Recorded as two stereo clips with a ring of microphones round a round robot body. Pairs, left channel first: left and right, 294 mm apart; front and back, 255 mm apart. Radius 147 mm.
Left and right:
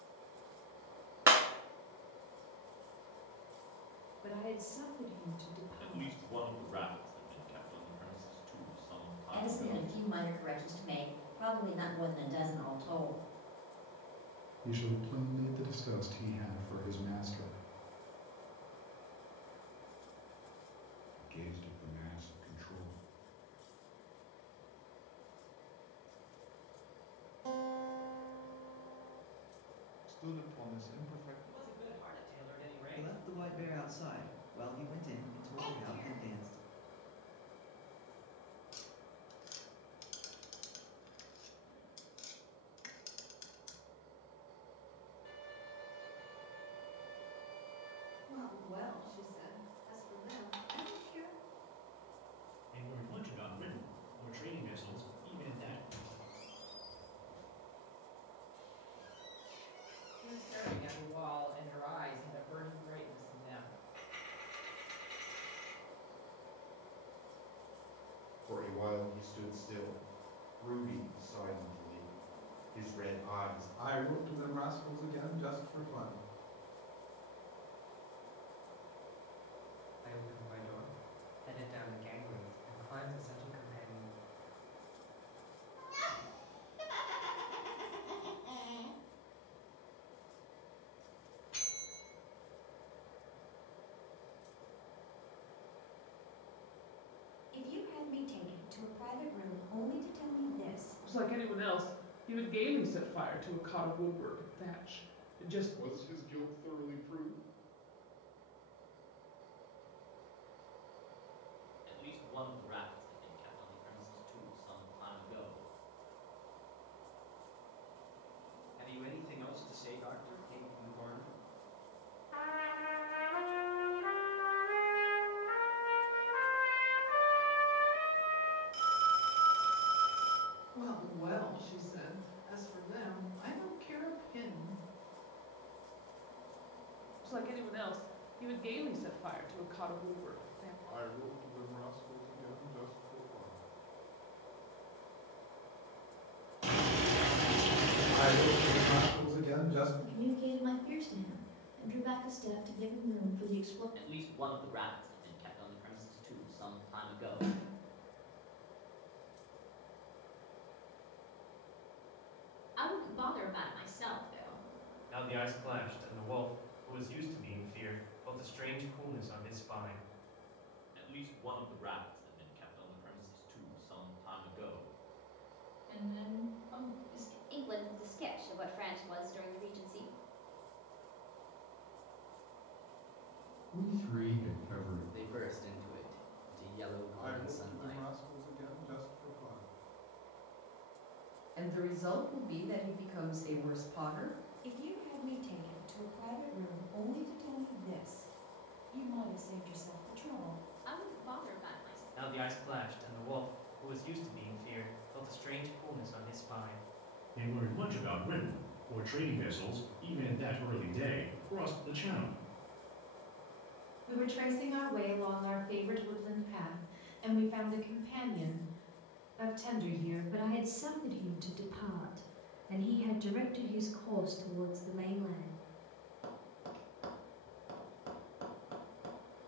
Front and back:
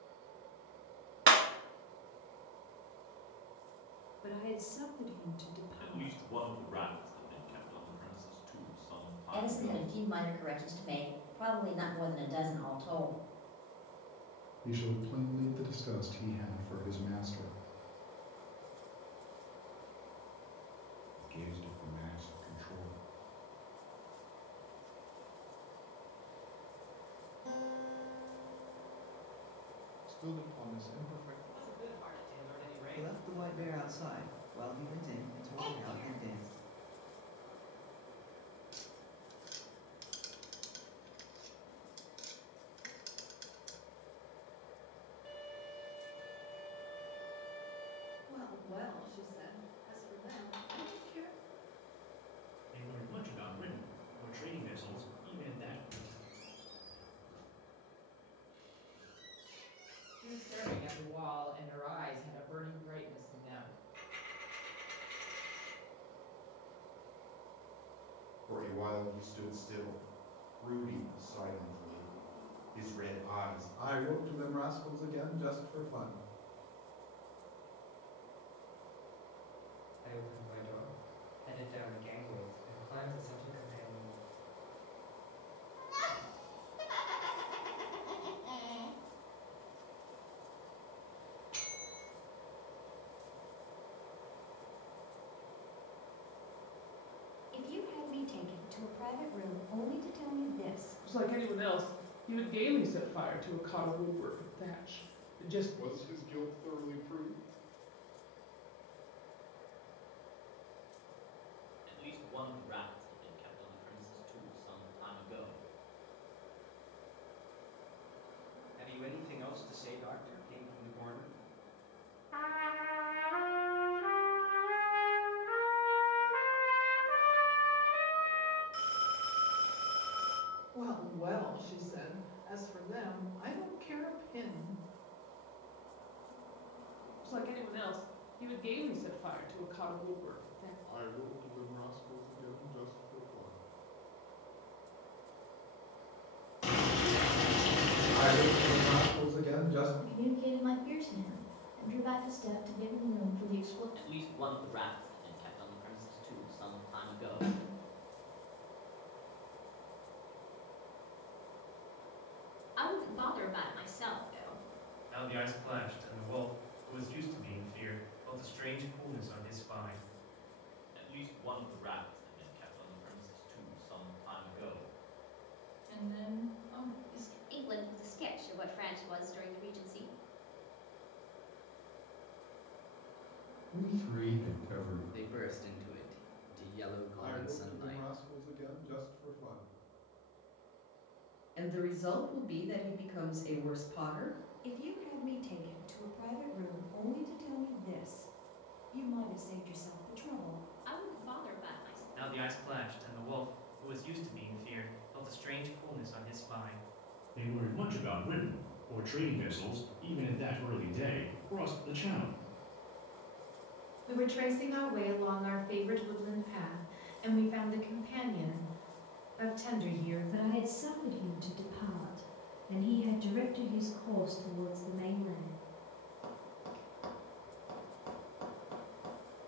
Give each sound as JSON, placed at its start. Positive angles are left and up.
{"t": 1.3, "sound": "breaking glass", "azimuth_deg": -170, "distance_m": 0.5}
{"t": 4.2, "sound": "a woman speaking", "azimuth_deg": 10, "distance_m": 1.0}
{"t": 5.8, "sound": "a man speaking", "azimuth_deg": 0, "distance_m": 1.0}
{"t": 9.3, "sound": "a woman speaking", "azimuth_deg": 110, "distance_m": 2.0}
{"t": 14.6, "sound": "a man speaking", "azimuth_deg": -130, "distance_m": 1.3}
{"t": 21.2, "sound": "a man speaking", "azimuth_deg": 130, "distance_m": 0.7}
{"t": 27.4, "sound": "a guitar", "azimuth_deg": -120, "distance_m": 0.5}
{"t": 30.1, "sound": "a man speaking", "azimuth_deg": 130, "distance_m": 0.8}
{"t": 31.4, "sound": "a man speaking", "azimuth_deg": -165, "distance_m": 2.5}
{"t": 33.0, "sound": "a man speaking", "azimuth_deg": 120, "distance_m": 0.8}
{"t": 35.6, "sound": "a child speaking", "azimuth_deg": 110, "distance_m": 1.1}
{"t": 38.7, "sound": "tapping", "azimuth_deg": 130, "distance_m": 0.6}
{"t": 45.2, "sound": "a violin", "azimuth_deg": 90, "distance_m": 1.0}
{"t": 48.3, "sound": "a woman speaking", "azimuth_deg": -95, "distance_m": 1.1}
{"t": 50.3, "sound": "a dropped coin", "azimuth_deg": -70, "distance_m": 0.7}
{"t": 52.7, "sound": "a man speaking", "azimuth_deg": -110, "distance_m": 1.2}
{"t": 55.9, "sound": "a squeak", "azimuth_deg": 160, "distance_m": 1.1}
{"t": 60.2, "sound": "a woman speaking", "azimuth_deg": 150, "distance_m": 1.1}
{"t": 63.9, "sound": "a dropped coin", "azimuth_deg": 180, "distance_m": 2.0}
{"t": 68.5, "sound": "a man speaking", "azimuth_deg": 175, "distance_m": 1.3}
{"t": 73.8, "sound": "a man speaking", "azimuth_deg": 130, "distance_m": 2.5}
{"t": 80.0, "sound": "a man speaking", "azimuth_deg": 0, "distance_m": 1.2}
{"t": 85.8, "sound": "laughter", "azimuth_deg": 55, "distance_m": 1.1}
{"t": 91.5, "sound": "a bell", "azimuth_deg": 130, "distance_m": 1.8}
{"t": 97.5, "sound": "a woman speaking", "azimuth_deg": 85, "distance_m": 1.4}
{"t": 101.1, "sound": "a woman speaking", "azimuth_deg": 50, "distance_m": 0.8}
{"t": 105.8, "sound": "a man speaking", "azimuth_deg": 45, "distance_m": 1.1}
{"t": 111.9, "sound": "a man speaking", "azimuth_deg": 135, "distance_m": 1.6}
{"t": 118.8, "sound": "a man speaking", "azimuth_deg": 130, "distance_m": 2.0}
{"t": 122.3, "sound": "a trumpet", "azimuth_deg": 75, "distance_m": 1.1}
{"t": 128.7, "sound": "a phone ringing", "azimuth_deg": -125, "distance_m": 1.3}
{"t": 130.7, "sound": "a woman speaking", "azimuth_deg": 100, "distance_m": 1.4}
{"t": 137.2, "sound": "a woman speaking", "azimuth_deg": 0, "distance_m": 0.7}
{"t": 140.8, "sound": "a man speaking", "azimuth_deg": -10, "distance_m": 0.7}
{"t": 146.6, "sound": "boiling", "azimuth_deg": -40, "distance_m": 0.9}
{"t": 148.1, "sound": "a man speaking", "azimuth_deg": -145, "distance_m": 2.0}
{"t": 150.0, "sound": "a woman speaking", "azimuth_deg": -140, "distance_m": 1.6}
{"t": 153.9, "sound": "a man speaking", "azimuth_deg": -35, "distance_m": 0.8}
{"t": 157.4, "sound": "a snare drum", "azimuth_deg": -45, "distance_m": 0.7}
{"t": 162.8, "sound": "a woman speaking", "azimuth_deg": 55, "distance_m": 1.5}
{"t": 165.1, "sound": "a man speaking", "azimuth_deg": -175, "distance_m": 2.5}
{"t": 170.9, "sound": "a man speaking", "azimuth_deg": -175, "distance_m": 1.3}
{"t": 175.9, "sound": "a woman speaking", "azimuth_deg": -135, "distance_m": 1.4}
{"t": 177.5, "sound": "a woman speaking", "azimuth_deg": -5, "distance_m": 1.0}
{"t": 183.7, "sound": "a man speaking", "azimuth_deg": 135, "distance_m": 1.5}
{"t": 185.1, "sound": "a man speaking", "azimuth_deg": 15, "distance_m": 0.9}
{"t": 187.1, "sound": "a man speaking", "azimuth_deg": 0, "distance_m": 1.1}
{"t": 191.6, "sound": "a woman speaking", "azimuth_deg": -30, "distance_m": 1.0}
{"t": 194.6, "sound": "a woman speaking", "azimuth_deg": -30, "distance_m": 1.0}
{"t": 200.8, "sound": "a woman speaking", "azimuth_deg": 20, "distance_m": 0.9}
{"t": 202.2, "sound": "a man speaking", "azimuth_deg": 165, "distance_m": 1.1}
{"t": 207.3, "sound": "a man speaking", "azimuth_deg": -145, "distance_m": 1.1}
{"t": 214.1, "sound": "a woman speaking", "azimuth_deg": -155, "distance_m": 1.5}
{"t": 220.3, "sound": "a woman speaking", "azimuth_deg": -120, "distance_m": 1.5}
{"t": 226.2, "sound": "tapping", "azimuth_deg": -150, "distance_m": 0.8}